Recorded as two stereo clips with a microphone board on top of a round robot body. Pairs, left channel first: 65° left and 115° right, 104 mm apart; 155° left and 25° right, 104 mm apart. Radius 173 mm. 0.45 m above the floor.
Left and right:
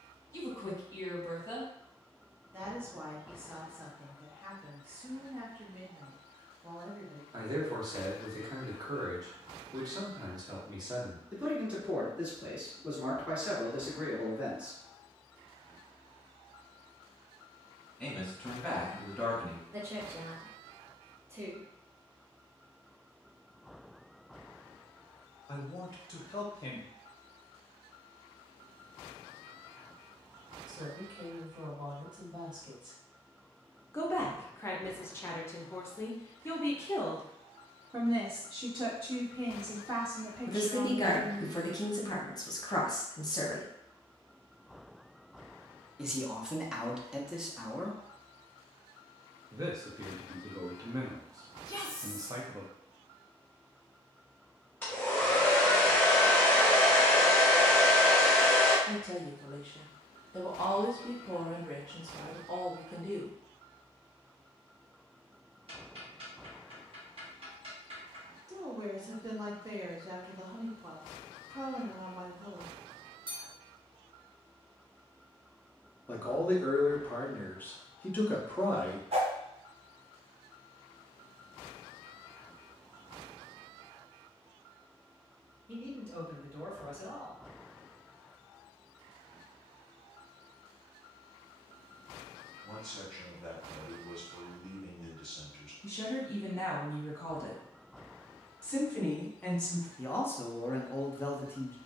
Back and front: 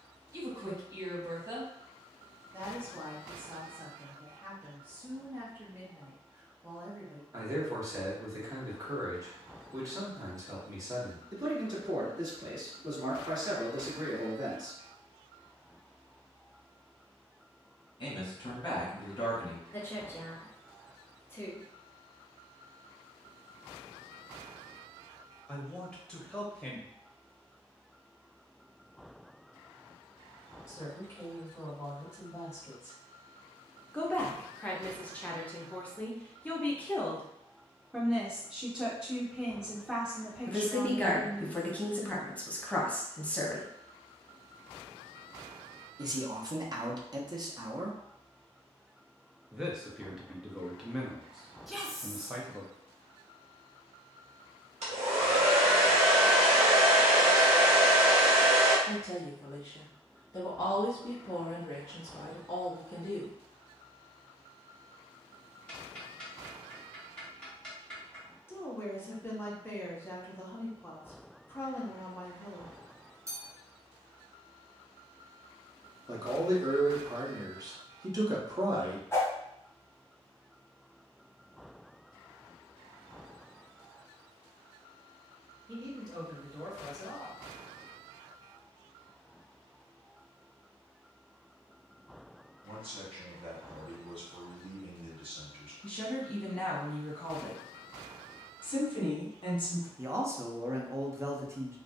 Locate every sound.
0.3 s a woman speaking: 25° left, 1.4 m
2.5 s a woman speaking: 70° right, 0.9 m
7.3 s a man speaking: 70° right, 1.2 m
11.3 s a man speaking: 40° right, 1.7 m
18.0 s a man speaking: 145° left, 1.6 m
19.7 s a woman speaking: 155° right, 0.8 m
25.5 s a man speaking: 80° left, 0.9 m
30.7 s a woman speaking: 145° right, 1.8 m
33.9 s a woman speaking: 95° left, 0.7 m
37.9 s a woman speaking: 105° right, 1.6 m
40.5 s a woman speaking: 85° left, 1.0 m
46.0 s a man speaking: 30° right, 0.8 m
49.5 s a man speaking: 105° right, 0.8 m
51.7 s a woman speaking: 65° left, 1.0 m
54.8 s a hair dryer: 5° right, 0.6 m
58.9 s a woman speaking: 130° left, 1.2 m
65.7 s ticking: 125° right, 1.3 m
68.5 s a woman speaking: 145° right, 1.0 m
73.3 s a bell: 85° right, 1.2 m
76.1 s a man speaking: 5° left, 0.8 m
79.1 s a whoosh: 135° right, 0.5 m
85.7 s a man speaking: 55° right, 1.8 m
92.6 s a man speaking: 20° right, 1.2 m
95.8 s a woman speaking: 95° left, 1.2 m
98.6 s a woman speaking: 145° left, 1.3 m
100.0 s a man speaking: 15° left, 0.8 m